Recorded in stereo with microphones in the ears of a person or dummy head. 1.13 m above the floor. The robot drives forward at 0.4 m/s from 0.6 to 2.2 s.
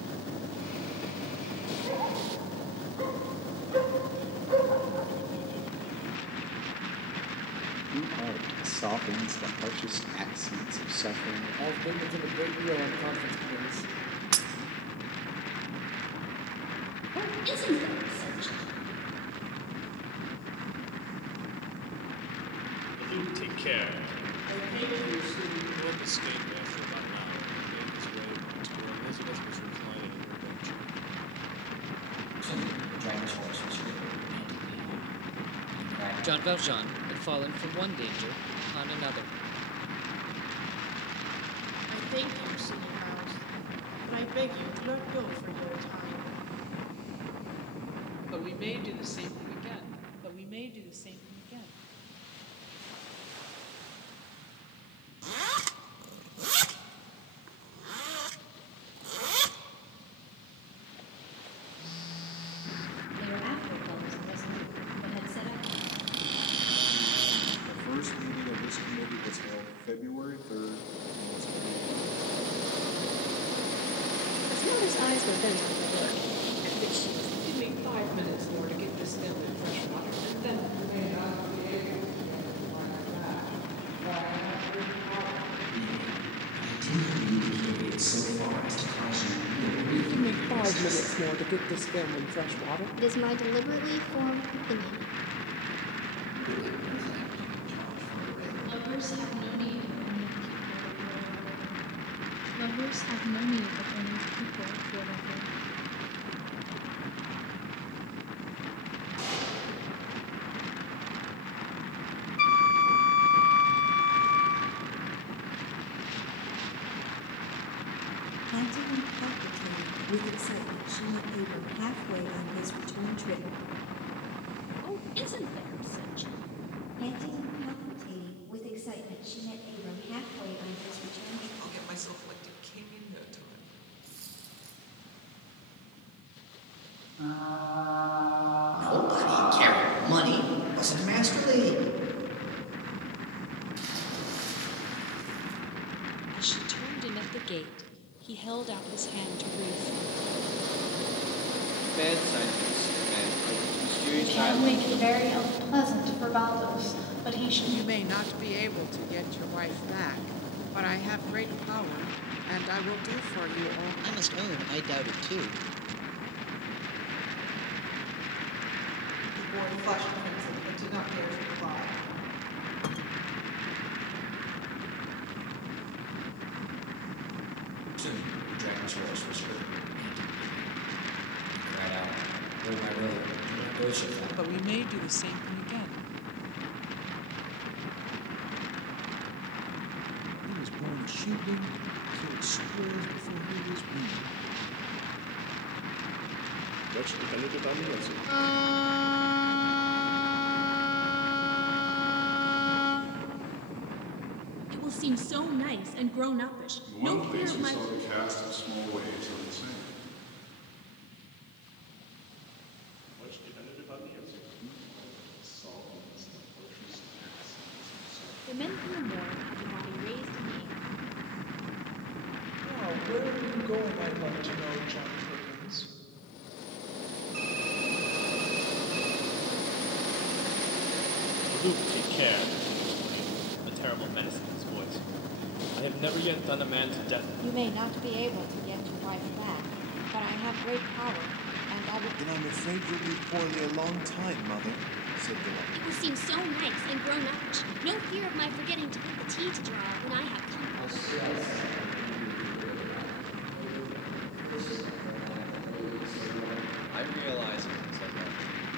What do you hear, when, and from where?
1.9 s a dog barking: 30° right (ahead or behind), 3 m
7.9 s a man speaking: centre (ahead or behind), 1.4 m
11.6 s a man speaking: 30° right (ahead or behind), 1.5 m
14.3 s breaking glass: 55° right (ahead or behind), 0.7 m
17.1 s a woman speaking: 5° left (ahead or behind), 2.5 m
23.0 s a man speaking: 40° left (ahead or behind), 4.5 m
24.5 s a woman speaking: 60° right (ahead or behind), 8.5 m
25.8 s a man speaking: 60° right (ahead or behind), 1.2 m
32.4 s a man speaking: 30° right (ahead or behind), 5 m
36.2 s a man speaking: 40° right (ahead or behind), 0.6 m
41.9 s a woman speaking: 65° right (ahead or behind), 1.9 m
48.3 s a woman speaking: centre (ahead or behind), 3 m
50.2 s a woman speaking: 35° right (ahead or behind), 1.7 m
55.2 s a zipper: 55° right (ahead or behind), 0.6 m
61.8 s a phone buzzing: 20° left (ahead or behind), 1.4 m
63.2 s a woman speaking: 45° left (ahead or behind), 3 m
65.6 s a squeak: 30° right (ahead or behind), 1.1 m
67.7 s a man speaking: 55° left (ahead or behind), 1.4 m
74.5 s a woman speaking: 45° left (ahead or behind), 1.3 m
77.5 s a woman speaking: 40° right (ahead or behind), 3.5 m
80.7 s a woman speaking: 50° right (ahead or behind), 5 m
85.7 s a woman speaking: 55° right (ahead or behind), 6.5 m
90.1 s a woman speaking: 25° left (ahead or behind), 0.8 m
93.0 s a woman speaking: 75° left (ahead or behind), 1.4 m
96.3 s a man speaking: 75° right (ahead or behind), 7.5 m
98.7 s a woman speaking: 35° right (ahead or behind), 8.5 m
102.6 s a woman speaking: 10° left (ahead or behind), 1.0 m
109.2 s a gunshot: 45° right (ahead or behind), 9 m
112.4 s a flute: 40° left (ahead or behind), 1.6 m
118.5 s a woman speaking: 65° left (ahead or behind), 1.1 m
124.8 s a woman speaking: 5° left (ahead or behind), 1.2 m
127.0 s a woman speaking: centre (ahead or behind), 6 m
131.6 s a woman speaking: 90° right, 3.5 m
134.0 s a dropped coin: 85° right, 7.5 m
137.2 s frying: 80° right, 4 m
138.7 s a man speaking: 75° right (ahead or behind), 5 m
143.8 s a splash: 90° right, 6.5 m
146.3 s a woman speaking: 25° left (ahead or behind), 0.7 m
151.8 s a man speaking: 10° left (ahead or behind), 2 m
154.2 s a woman speaking: 5° left (ahead or behind), 5.5 m
157.7 s a woman speaking: 45° left (ahead or behind), 0.8 m
164.0 s a man speaking: 30° right (ahead or behind), 0.6 m
169.4 s a woman speaking: 60° right (ahead or behind), 4.5 m
172.8 s a cupboard door: 65° left (ahead or behind), 0.9 m
178.0 s a man speaking: 60° right (ahead or behind), 3.5 m
184.4 s a woman speaking: 75° left (ahead or behind), 0.6 m
190.5 s a man speaking: 80° right, 0.9 m
196.9 s a man speaking: 45° right (ahead or behind), 1.5 m
198.3 s a violin: 20° left (ahead or behind), 2.5 m
204.7 s a woman speaking: 65° right (ahead or behind), 0.9 m
206.9 s a man speaking: 60° right (ahead or behind), 6.5 m
213.2 s a man speaking: 15° right (ahead or behind), 6 m
214.6 s a man speaking: 15° right (ahead or behind), 8.5 m
218.5 s a woman speaking: 5° left (ahead or behind), 0.9 m
222.6 s a woman speaking: 30° right (ahead or behind), 4.5 m
227.3 s typing on a keyboard: 55° right (ahead or behind), 2.5 m
231.5 s a man speaking: 25° left (ahead or behind), 1.3 m
237.4 s a woman speaking: 25° right (ahead or behind), 1.4 m
242.2 s a man speaking: 40° right (ahead or behind), 1.2 m
245.7 s a woman speaking: 35° right (ahead or behind), 1.0 m
250.8 s a man speaking: 65° right (ahead or behind), 6 m
256.9 s a man speaking: 10° left (ahead or behind), 2.5 m